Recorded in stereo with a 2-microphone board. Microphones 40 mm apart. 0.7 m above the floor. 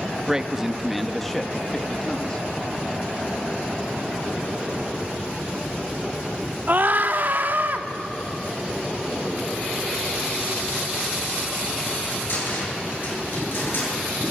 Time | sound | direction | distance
0.3 | a man speaking | 20° right (ahead or behind) | 0.8 m
6.7 | a scream | 55° right (ahead or behind) | 1.2 m
12.3 | a cupboard door | 65° left (ahead or behind) | 8 m